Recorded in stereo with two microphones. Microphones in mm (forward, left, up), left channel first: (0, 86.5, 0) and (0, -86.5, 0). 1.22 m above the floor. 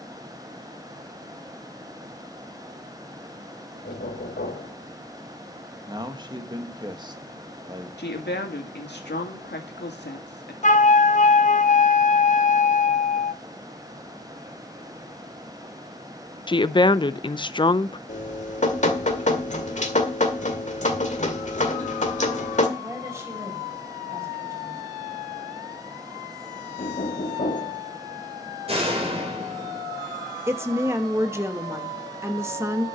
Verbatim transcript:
Now she had been kissed. Like she valued in strong practical sense. She abounded in strong. Where does she live? It's me, I'm War Gentleman. I'm the son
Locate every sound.
3.8 s knocking: 75° left (ahead or behind), 3 m
5.9 s a man speaking: 25° right (ahead or behind), 1.5 m
8.0 s a woman speaking: 80° left, 2.5 m
10.6 s a flute: 45° left (ahead or behind), 0.8 m
16.5 s a woman speaking: 25° left (ahead or behind), 0.6 m
18.1 s dripping: 45° left (ahead or behind), 1.9 m
22.8 s a woman speaking: 15° right (ahead or behind), 6 m
26.8 s knocking: 50° left (ahead or behind), 1.3 m
28.7 s a door slam: 35° right (ahead or behind), 4 m
30.5 s a woman speaking: 15° right (ahead or behind), 1.5 m